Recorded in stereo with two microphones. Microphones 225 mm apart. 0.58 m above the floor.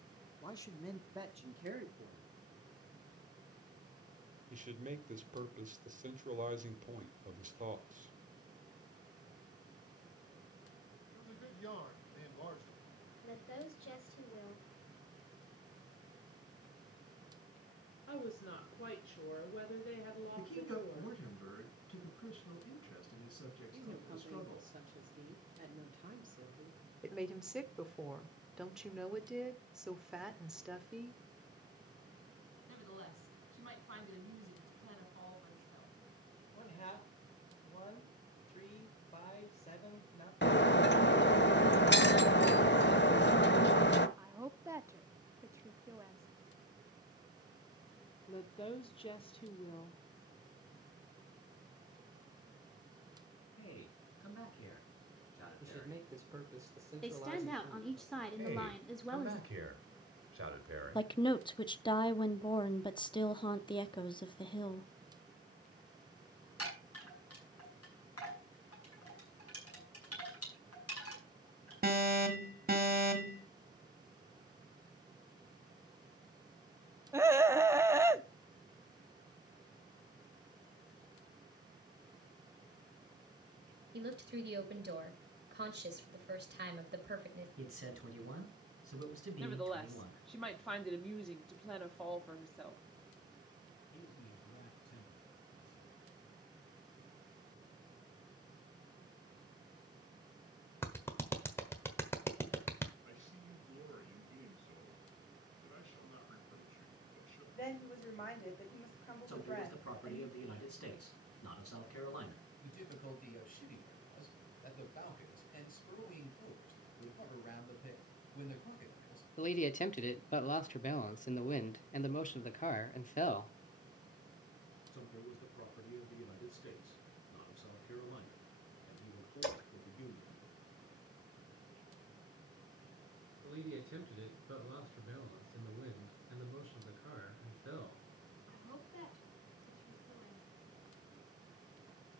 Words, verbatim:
Why should men fetch and carry for him? He should make this purpose the centralizing point of his thoughts. It was a good yarn, they enlarged it. Let those jest who will. I was not quite sure whether they had lost the King of Ortenburg took a personal interest in his subject's hopeful struggle. Such as he had no time, Sylvie. It made him sick before. Don't you know it did? So fat and stuffy. Nevertheless, she might find it amusing to plan a fall for herself. One half, one, three, five, seven, nine. I hope better, Petruchio answered. Let those jest who will. Hey, come back here. We should make this purpose the centralizing. They stand out on each side in hey, the line as well come as back here, shouted Perry. Like notes which die when born but still haunt the echoes of the hill. He looked through the open door, conscious for the first time of the perfectness. It said twenty-one, so it was to be Nevertheless, twenty-one. She might find it amusing to plan a fall for herself. I see you glory in being so, but I shall not reproach you. Then he was reminded that he must crumble the bread. Something was the property of the United States, not of South Carolina. The difficulty of shooting them was that the falcons and spur-winged plovers would hover round the pit when the crocodiles... The lady attempted it, but lost her balance in the wind and the motion of the car and fell. Sumter was the property of the United States, not of South Carolina, and he would hold with the Union. The lady attempted it, but lost her balance in the wind and the motion of the car and fell. I hope that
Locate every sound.
0.4 s a man speaking: 25° left (ahead or behind), 1.1 m; by 2.3 s 60° right (ahead or behind), 1.4 m
4.5 s a man speaking: 30° right (ahead or behind), 1.2 m
11.1 s a man speaking: 60° left (ahead or behind), 3 m
13.2 s a woman speaking: 60° left (ahead or behind), 2.5 m
18.1 s a woman speaking: 55° left (ahead or behind), 2.0 m
20.4 s a man speaking: 75° left (ahead or behind), 4.5 m
23.7 s a woman speaking: 35° right (ahead or behind), 1.8 m
27.0 s a woman speaking: 5° right (ahead or behind), 1.4 m
32.7 s a woman speaking: 60° right (ahead or behind), 4.5 m
36.5 s a man speaking: 30° left (ahead or behind), 2.5 m
40.4 s breaking glass: 50° left (ahead or behind), 0.8 m
44.2 s a woman speaking: 10° right (ahead or behind), 0.7 m
48.3 s a woman speaking: 25° left (ahead or behind), 0.9 m
53.6 s a man speaking: 75° left (ahead or behind), 6 m
55.6 s a man speaking: 15° right (ahead or behind), 1.8 m
57.0 s a woman speaking: centre (ahead or behind), 1.3 m
58.4 s a man speaking: 60° right (ahead or behind), 2 m
61.0 s a woman speaking: 20° left (ahead or behind), 0.6 m
66.6 s a chime: 80° left, 6 m
71.8 s an alarm: 40° right (ahead or behind), 1.8 m
77.1 s a scream: 10° right (ahead or behind), 0.6 m
83.9 s a woman speaking: 45° right (ahead or behind), 2.5 m
87.6 s a man speaking: 60° right (ahead or behind), 3.5 m
89.4 s a woman speaking: centre (ahead or behind), 1.2 m
93.9 s a man speaking: 45° left (ahead or behind), 6.5 m
100.8 s a clap: 10° left (ahead or behind), 1.3 m
103.0 s a man speaking: 60° right (ahead or behind), 4.5 m
107.5 s a woman speaking: 35° left (ahead or behind), 3 m
109.3 s a man speaking: 75° left (ahead or behind), 5.5 m
112.6 s a man speaking: 35° left (ahead or behind), 3.5 m
119.4 s a man speaking: 35° left (ahead or behind), 0.9 m
124.9 s a man speaking: 60° left (ahead or behind), 5.5 m
129.4 s a splash: 45° left (ahead or behind), 2 m
133.4 s a man speaking: 60° right (ahead or behind), 2.5 m
138.5 s a woman speaking: 75° left (ahead or behind), 4 m